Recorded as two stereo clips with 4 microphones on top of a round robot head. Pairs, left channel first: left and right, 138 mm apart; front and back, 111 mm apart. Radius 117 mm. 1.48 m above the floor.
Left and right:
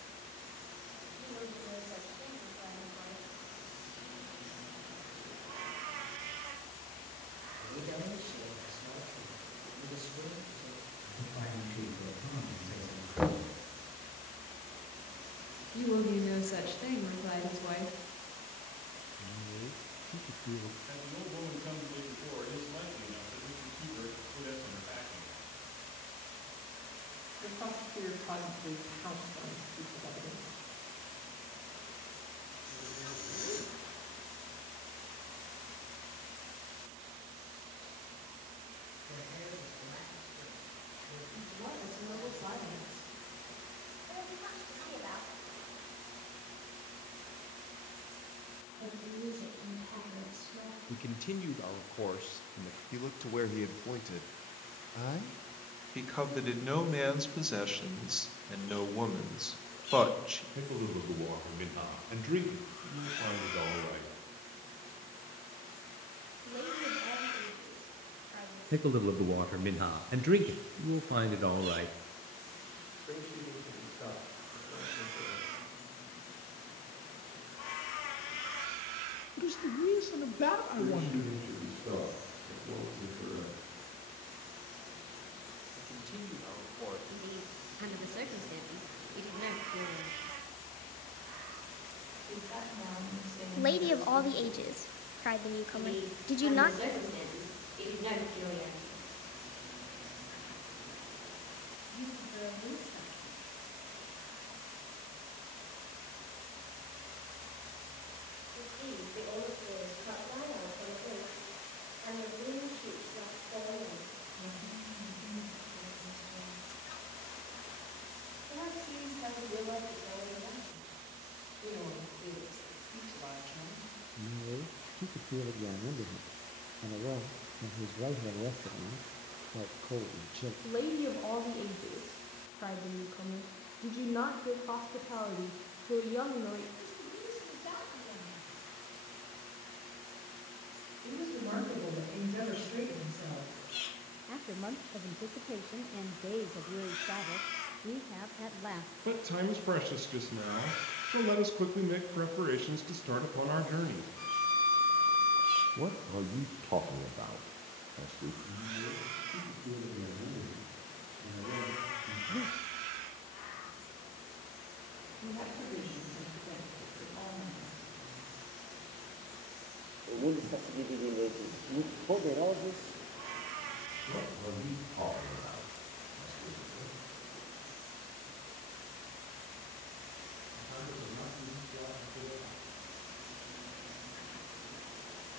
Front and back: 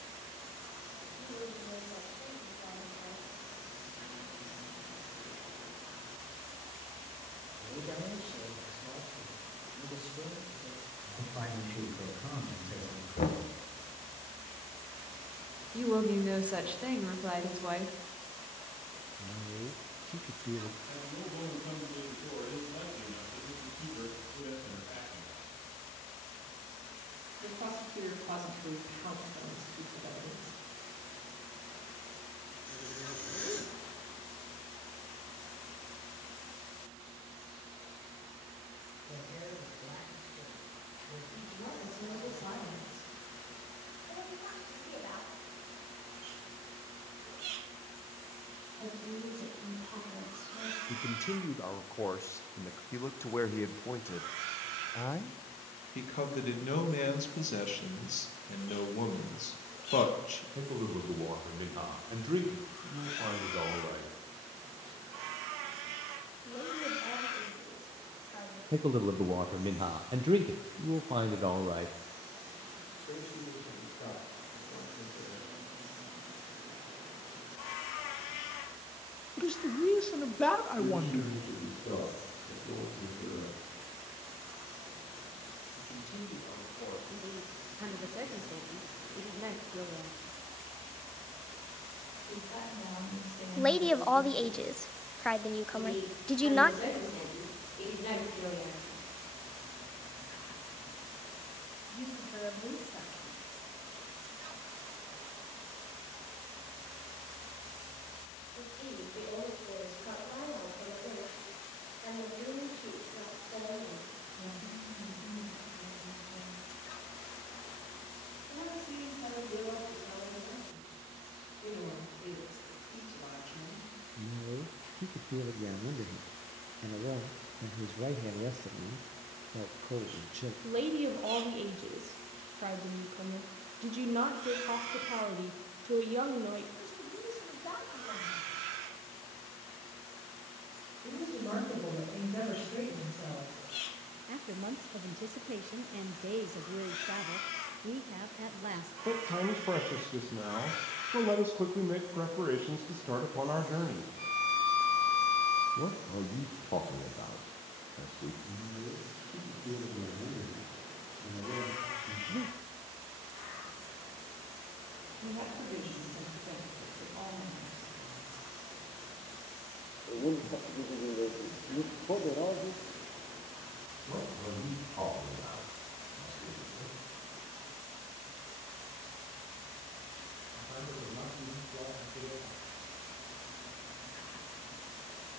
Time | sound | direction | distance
1.2 | a woman speaking | 15° right | 9 m
7.6 | a man speaking | 95° right | 3.5 m
11.2 | a man speaking | 105° left | 5 m
13.2 | knocking | 5° right | 1.2 m
15.7 | a woman speaking | 100° left | 2 m
19.2 | a man speaking | 95° left | 0.8 m
20.8 | a man speaking | 35° right | 8 m
27.4 | a woman speaking | straight behind | 3.5 m
32.6 | a zipper | 75° left | 5 m
39.1 | a man speaking | 95° right | 6.5 m
41.5 | a woman speaking | 40° right | 5 m
44.1 | a woman speaking | 30° right | 7.5 m
48.8 | a woman speaking | 80° right | 8.5 m
50.9 | a man speaking | 65° left | 0.9 m
52.9 | a man speaking | 70° left | 0.7 m
56.0 | a man speaking | 5° right | 1.5 m
60.5 | a man speaking | 125° right | 1.7 m
66.5 | a woman speaking | 70° right | 2 m
68.7 | a man speaking | 115° right | 0.5 m
73.1 | a man speaking | 15° left | 6 m
79.4 | a woman speaking | 85° left | 0.7 m
80.8 | a man speaking | 45° right | 4.5 m
85.8 | a man speaking | 5° right | 3 m
87.1 | a woman speaking | 105° right | 1.1 m
92.2 | a woman speaking | 5° left | 6 m
93.6 | a woman speaking | 85° left | 0.6 m
95.7 | a woman speaking | 45° right | 6 m
101.9 | a woman speaking | 70° left | 3.5 m
108.5 | a woman speaking | 50° right | 6 m
114.4 | a woman speaking | 45° right | 3.5 m
118.5 | a woman speaking | 30° right | 8 m
124.2 | a man speaking | 150° right | 0.5 m
130.6 | a woman speaking | 160° left | 0.9 m
136.8 | a woman speaking | 60° left | 4 m
141.0 | a woman speaking | 80° right | 6.5 m
144.3 | a woman speaking | 175° right | 0.6 m
149.1 | a man speaking | 100° right | 1.0 m
154.2 | a violin | 20° left | 4.5 m
155.8 | a man speaking | 50° right | 0.9 m
158.4 | a man speaking | 90° right | 2.5 m
162.3 | breathing | 170° right | 0.5 m
165.2 | a woman speaking | 160° left | 3.5 m
170.1 | a man speaking | 55° right | 0.6 m
174.1 | a man speaking | 100° right | 8.5 m
180.6 | a man speaking | 120° right | 2.5 m